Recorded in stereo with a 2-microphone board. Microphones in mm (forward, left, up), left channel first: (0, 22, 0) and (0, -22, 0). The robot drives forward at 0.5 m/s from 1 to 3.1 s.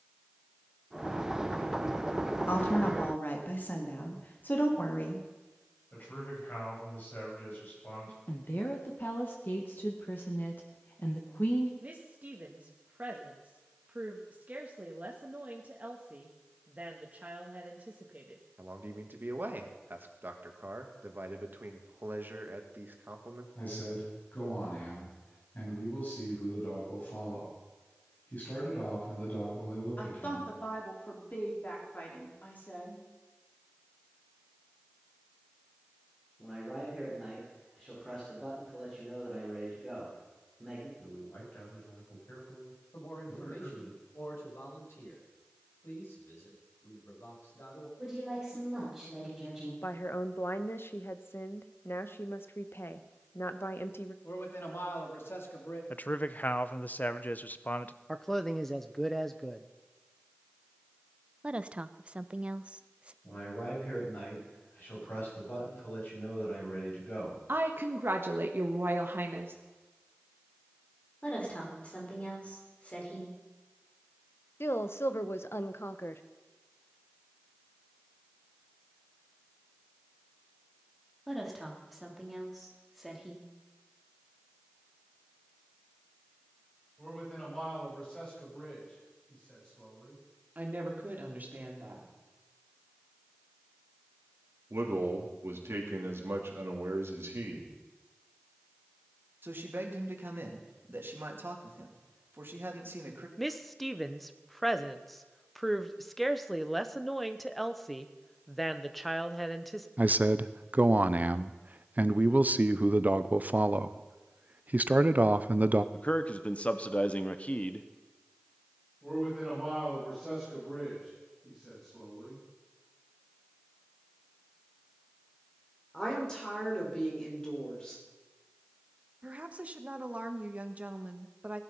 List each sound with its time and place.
2.5 s a woman speaking: 55° left (ahead or behind), 1.8 m; by 5.3 s 50° left (ahead or behind), 2.0 m
5.9 s a man speaking: 45° left (ahead or behind), 9 m
8.3 s a woman speaking: 50° left (ahead or behind), 1.8 m
11.8 s a woman speaking: 40° right (ahead or behind), 1.5 m
18.6 s a man speaking: 50° right (ahead or behind), 1.9 m
23.6 s a man speaking: 40° left (ahead or behind), 8 m
30.0 s a woman speaking: 40° left (ahead or behind), 4 m
36.4 s a man speaking: 15° left (ahead or behind), 4.5 m
41.0 s a man speaking: 50° left (ahead or behind), 9 m
42.9 s a man speaking: 80° left, 6 m
48.0 s a woman speaking: 5° left (ahead or behind), 7.5 m
49.8 s a woman speaking: 65° left (ahead or behind), 1.0 m
54.2 s a man speaking: 75° left (ahead or behind), 2.5 m
55.9 s a man speaking: 45° left (ahead or behind), 0.7 m
58.1 s a man speaking: 10° left (ahead or behind), 0.6 m
61.4 s a woman speaking: 30° right (ahead or behind), 0.7 m
63.2 s a man speaking: 55° left (ahead or behind), 8 m
67.5 s a woman speaking: 60° right (ahead or behind), 1.3 m
71.2 s a woman speaking: 30° left (ahead or behind), 5 m
74.6 s a woman speaking: 75° left (ahead or behind), 1.0 m
81.3 s a woman speaking: centre (ahead or behind), 3 m
87.0 s a man speaking: 25° left (ahead or behind), 9 m
90.5 s a woman speaking: 45° right (ahead or behind), 3.5 m
94.7 s a man speaking: 85° right, 3 m
99.4 s a man speaking: 60° right (ahead or behind), 2.5 m
103.4 s a woman speaking: centre (ahead or behind), 0.9 m
110.0 s a man speaking: 40° right (ahead or behind), 0.7 m
115.9 s a man speaking: 30° left (ahead or behind), 0.9 m
119.0 s a man speaking: 10° left (ahead or behind), 10 m
125.9 s a woman speaking: 20° left (ahead or behind), 4.5 m
129.2 s a woman speaking: 35° right (ahead or behind), 1.3 m